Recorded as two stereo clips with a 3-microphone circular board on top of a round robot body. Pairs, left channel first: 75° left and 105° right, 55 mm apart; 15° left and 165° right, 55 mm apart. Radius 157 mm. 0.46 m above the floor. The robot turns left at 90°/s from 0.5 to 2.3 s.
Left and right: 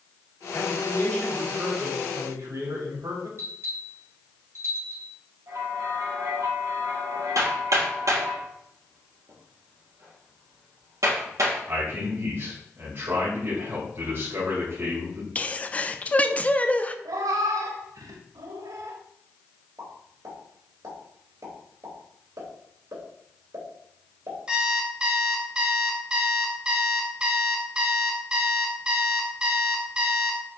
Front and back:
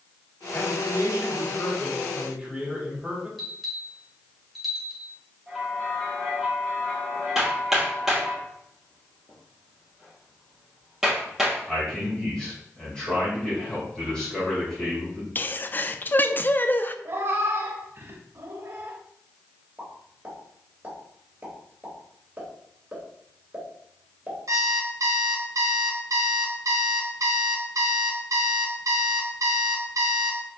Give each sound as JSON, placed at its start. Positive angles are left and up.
{"t": 0.5, "sound": "a man speaking", "azimuth_deg": 70, "distance_m": 4.0}
{"t": 3.4, "sound": "a bell", "azimuth_deg": -75, "distance_m": 3.0}
{"t": 5.5, "sound": "a bell", "azimuth_deg": -80, "distance_m": 4.0}
{"t": 7.3, "sound": "hammering", "azimuth_deg": -80, "distance_m": 3.5}
{"t": 11.7, "sound": "a man speaking", "azimuth_deg": -60, "distance_m": 3.0}
{"t": 15.3, "sound": "a sneeze", "azimuth_deg": 30, "distance_m": 0.8}
{"t": 17.1, "sound": "a cat meowing", "azimuth_deg": -115, "distance_m": 1.0}
{"t": 19.8, "sound": "a pop", "azimuth_deg": -100, "distance_m": 3.0}
{"t": 24.5, "sound": "an alarm clock", "azimuth_deg": 180, "distance_m": 1.7}